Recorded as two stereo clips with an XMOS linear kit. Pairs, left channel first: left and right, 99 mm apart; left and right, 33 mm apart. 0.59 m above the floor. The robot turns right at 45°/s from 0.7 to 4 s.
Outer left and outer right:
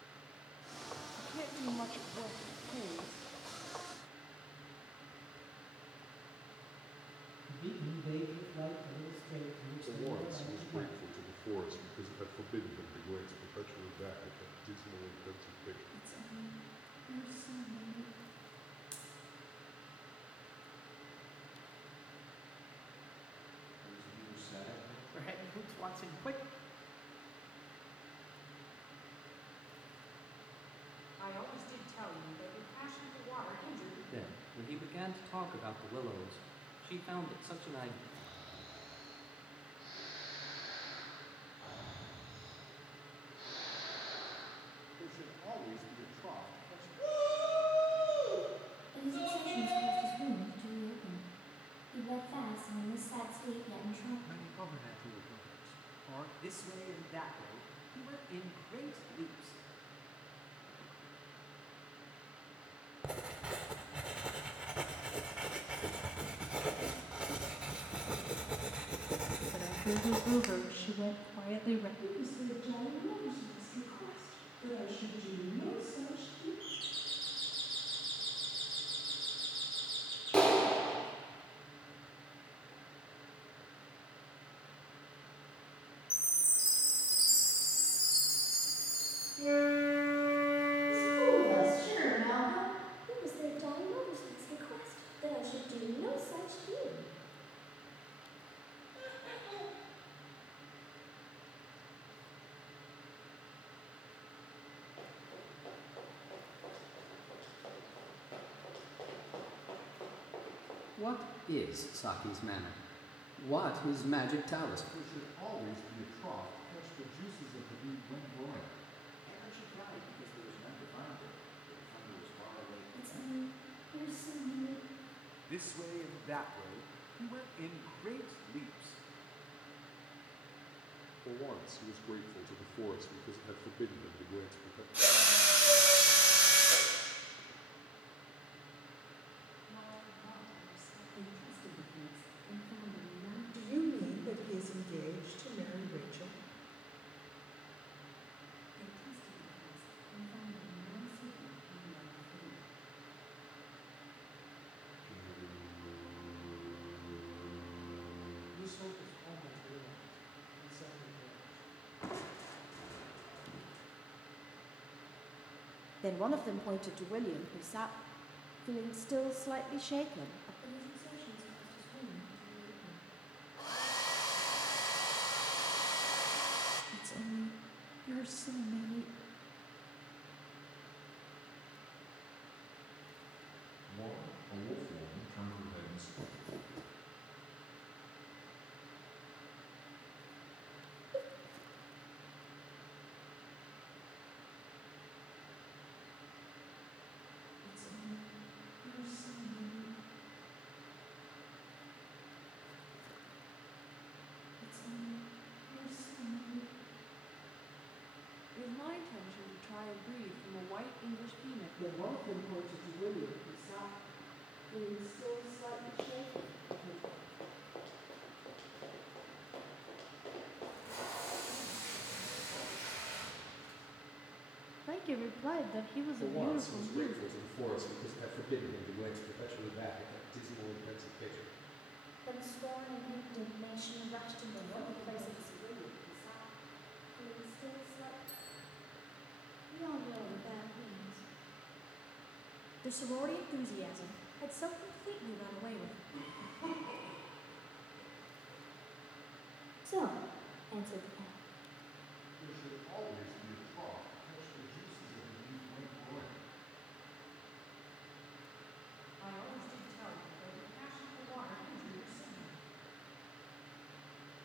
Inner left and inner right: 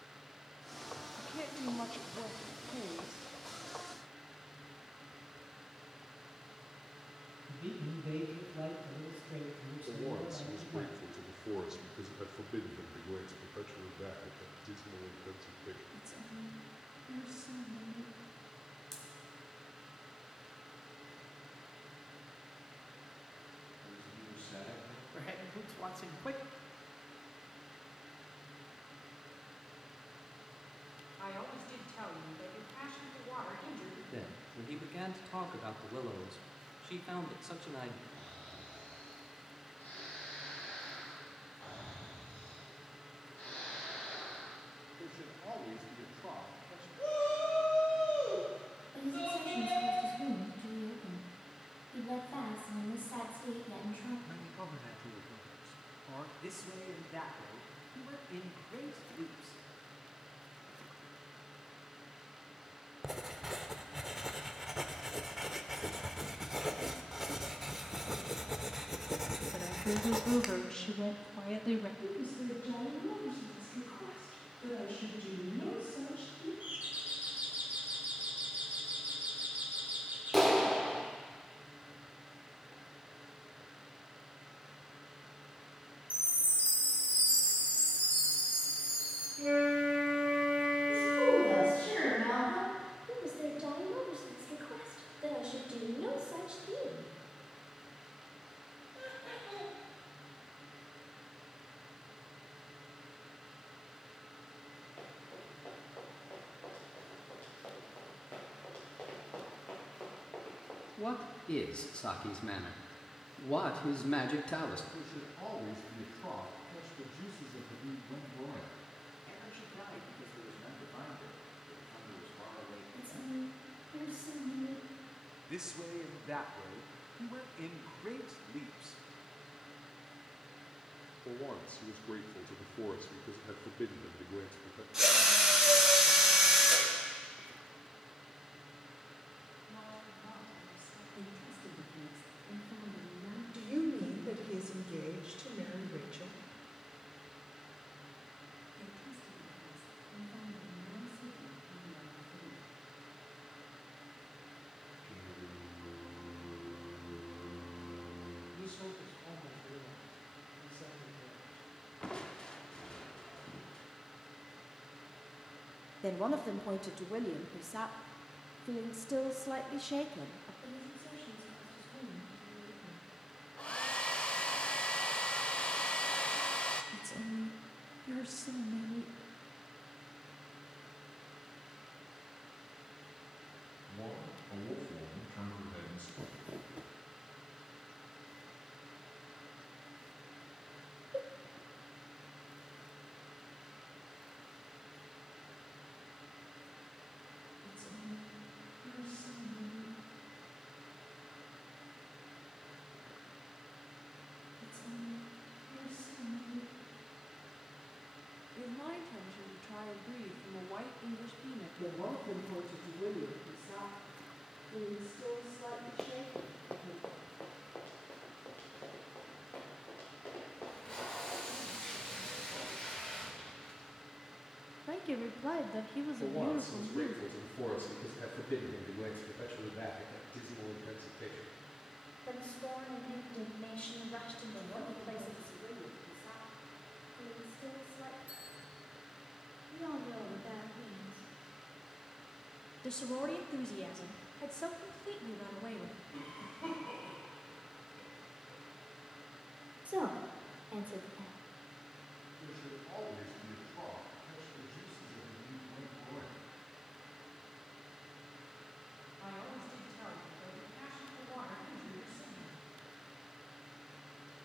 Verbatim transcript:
I can't do much with hay. You bathe your flight a little straight. For once, he was grateful to the forest because it had forbidden him to go into perpetual back at that dismal, intensive picture. It's um, you're so neat. We're heading Hoots Watson quick. I always did tell you that your passion for water hindered you. Then, when he began to talk about the willows, she found it such an idea. There should always be a trough. These exceptions have to swim to reopen. We left fast and we sat straight yet in trouble. When we covered that two corners, or this way and that way, we were in great loops. It was over, she went quietly right. It was the jolly woman she was request, but I should do no such thing. School us, sure, Malcolm. It was their jolly woman's request, that I should do no such thing. What is Saki's manner? What his magic talisman? There should always be a trough to catch the juices of the beet when boiled. And she died because there was none to find her. The thunder was far away. It's me. There's so many. This way and that way, we went in great leaps. For once, he was grateful to the forest because it had forbidden him to go into the country. Do you mean that he is engaged to marry Rachel? This hope is almost real. Then one of them pointed to William, who sat, feeling still slightly shaken. It's only, there are so many. One, a wolf woman turned her head and spoke. It's only, there are so many. It's only, there are so many. It is my intention to try and breed from a white English peanut. The one of them pointed to William, who sat, feeling still slightly shaken. Frankie replied that he was For a beautiful youth. For once, he was grateful to the forest because it had forbidden him to go into perpetual back at that dismal, intensive picture. Then scorn and hate and indignation rushed into one of the places to William, who sat, feeling still slightly. We all know what that means. The sorority enthusiasm had so completely run away with it. So, answered the cat. There should always be a trough to catch the juices of the new white boy. I always did tell you that your passion for water injured your singing.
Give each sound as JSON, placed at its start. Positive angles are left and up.
{"t": 1.1, "sound": "a woman speaking", "azimuth_deg": 125, "distance_m": 0.7}
{"t": 7.5, "sound": "a man speaking", "side_deg": -70, "distance_m": 3.0}
{"t": 9.9, "sound": "a man speaking", "side_deg": -10, "distance_m": 1.2}
{"t": 15.9, "sound": "a woman speaking", "side_deg": -15, "distance_m": 1.2}
{"t": 18.9, "sound": "a pop", "side_deg": 10, "distance_m": 1.9}
{"t": 23.8, "sound": "a man speaking", "side_deg": 45, "distance_m": 5.5}
{"t": 25.1, "sound": "a man speaking", "side_deg": 10, "distance_m": 1.0}
{"t": 31.2, "sound": "a woman speaking", "side_deg": 35, "distance_m": 1.8}
{"t": 34.1, "sound": "a man speaking", "side_deg": -15, "distance_m": 0.9}
{"t": 38.1, "sound": "snoring", "side_deg": 65, "distance_m": 4.5}
{"t": 45.0, "sound": "a man speaking", "side_deg": -30, "distance_m": 1.3}
{"t": 47.0, "sound": "a shout", "side_deg": 70, "distance_m": 3.0}
{"t": 48.9, "sound": "a woman speaking", "side_deg": 75, "distance_m": 3.5}
{"t": 54.3, "sound": "a man speaking", "side_deg": 10, "distance_m": 0.7}
{"t": 56.4, "sound": "a man speaking", "side_deg": -5, "distance_m": 1.0}
{"t": 63.0, "sound": "writing", "side_deg": -10, "distance_m": 0.7}
{"t": 69.5, "sound": "a woman speaking", "side_deg": 20, "distance_m": 0.9}
{"t": 72.0, "sound": "a woman speaking", "side_deg": 75, "distance_m": 4.0}
{"t": 76.6, "sound": "a doorbell", "side_deg": -55, "distance_m": 1.9}
{"t": 80.3, "sound": "a clap", "side_deg": 10, "distance_m": 1.3}
{"t": 86.1, "sound": "a chime", "side_deg": 80, "distance_m": 3.5}
{"t": 89.4, "sound": "a flute", "side_deg": -35, "distance_m": 1.1}
{"t": 90.9, "sound": "a woman speaking", "side_deg": 80, "distance_m": 5.0}
{"t": 93.1, "sound": "a woman speaking", "side_deg": -30, "distance_m": 2.0}
{"t": 99.0, "sound": "laughter", "side_deg": -5, "distance_m": 3.0}
{"t": 105.0, "sound": "running footsteps", "side_deg": 80, "distance_m": 5.5}
{"t": 111.0, "sound": "a man speaking", "side_deg": 35, "distance_m": 1.0}
{"t": 114.9, "sound": "a man speaking", "side_deg": 0, "distance_m": 3.5}
{"t": 119.2, "sound": "a man speaking", "side_deg": 70, "distance_m": 4.0}
{"t": 122.9, "sound": "a woman speaking", "side_deg": -70, "distance_m": 3.0}
{"t": 125.5, "sound": "a man speaking", "side_deg": -15, "distance_m": 0.8}
{"t": 131.2, "sound": "a man speaking", "side_deg": 50, "distance_m": 0.9}
{"t": 134.9, "sound": "a drill", "side_deg": -15, "distance_m": 2.5}
{"t": 139.7, "sound": "a woman speaking", "side_deg": 60, "distance_m": 2.0}
{"t": 141.2, "sound": "a woman speaking", "side_deg": -20, "distance_m": 1.9}
{"t": 143.5, "sound": "a woman speaking", "side_deg": -30, "distance_m": 1.8}
{"t": 148.8, "sound": "a woman speaking", "side_deg": -15, "distance_m": 3.0}
{"t": 155.0, "sound": "singing", "side_deg": 65, "distance_m": 5.5}
{"t": 158.5, "sound": "a man speaking", "side_deg": 45, "distance_m": 2.0}
{"t": 162.0, "sound": "crushing", "side_deg": 30, "distance_m": 0.6}
{"t": 166.0, "sound": "a woman speaking", "side_deg": -5, "distance_m": 0.7}
{"t": 170.6, "sound": "a woman speaking", "side_deg": 45, "distance_m": 2.5}
{"t": 173.6, "sound": "a hair dryer", "side_deg": 40, "distance_m": 0.5}
{"t": 176.9, "sound": "a woman speaking", "side_deg": 0, "distance_m": 0.8}
{"t": 183.9, "sound": "a man speaking", "side_deg": 60, "distance_m": 3.5}
{"t": 186.2, "sound": "crumpling", "side_deg": -40, "distance_m": 0.5}
{"t": 191.1, "sound": "a cowbell", "side_deg": -60, "distance_m": 1.0}
{"t": 197.6, "sound": "a woman speaking", "side_deg": 40, "distance_m": 5.5}
{"t": 204.6, "sound": "a woman speaking", "side_deg": 35, "distance_m": 4.5}
{"t": 208.6, "sound": "a woman speaking", "side_deg": 5, "distance_m": 0.8}
{"t": 211.8, "sound": "a woman speaking", "side_deg": 45, "distance_m": 4.0}
{"t": 216.0, "sound": "running footsteps", "side_deg": 5, "distance_m": 0.6}
{"t": 220.6, "sound": "tape being pulled", "side_deg": 30, "distance_m": 2.0}
{"t": 224.9, "sound": "a woman speaking", "side_deg": 10, "distance_m": 0.6}
{"t": 226.2, "sound": "a man speaking", "side_deg": 65, "distance_m": 3.0}
{"t": 232.3, "sound": "a woman speaking", "side_deg": 40, "distance_m": 1.9}
{"t": 234.5, "sound": "a woman speaking", "side_deg": 70, "distance_m": 3.0}
{"t": 238.3, "sound": "a bell", "side_deg": -60, "distance_m": 3.0}
{"t": 239.7, "sound": "a woman speaking", "side_deg": -55, "distance_m": 2.0}
{"t": 242.8, "sound": "a woman speaking", "side_deg": 25, "distance_m": 1.1}
{"t": 246.1, "sound": "a cough", "side_deg": 45, "distance_m": 4.5}
{"t": 249.8, "sound": "a woman speaking", "side_deg": -45, "distance_m": 1.4}
{"t": 252.4, "sound": "a man speaking", "side_deg": 15, "distance_m": 3.5}
{"t": 259.2, "sound": "a woman speaking", "side_deg": 10, "distance_m": 3.0}